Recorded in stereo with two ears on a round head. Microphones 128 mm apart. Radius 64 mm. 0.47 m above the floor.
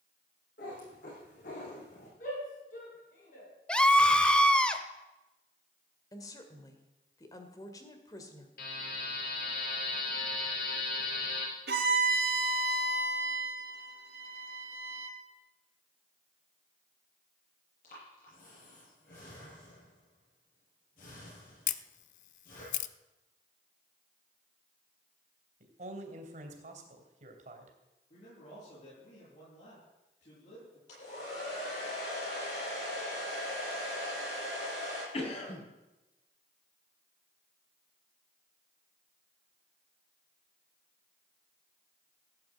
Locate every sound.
0.6 s a cat meowing: 65° left (ahead or behind), 8 m; by 2.1 s 55° left (ahead or behind), 7 m
2.2 s a shout: 65° left (ahead or behind), 8.5 m
3.7 s a scream: 5° left (ahead or behind), 1.3 m
6.1 s a woman speaking: 25° left (ahead or behind), 2 m
8.6 s a buzzer: 70° left (ahead or behind), 5.5 m
11.7 s a violin: 85° right, 3.5 m
17.8 s breathing: 65° left (ahead or behind), 8.5 m
21.7 s a camera shutter: 55° left (ahead or behind), 0.6 m
25.6 s a man speaking: 55° right (ahead or behind), 3 m
28.1 s a man speaking: 55° left (ahead or behind), 9.5 m
30.9 s a hair dryer: 50° left (ahead or behind), 10 m
35.1 s a cough: 45° left (ahead or behind), 4 m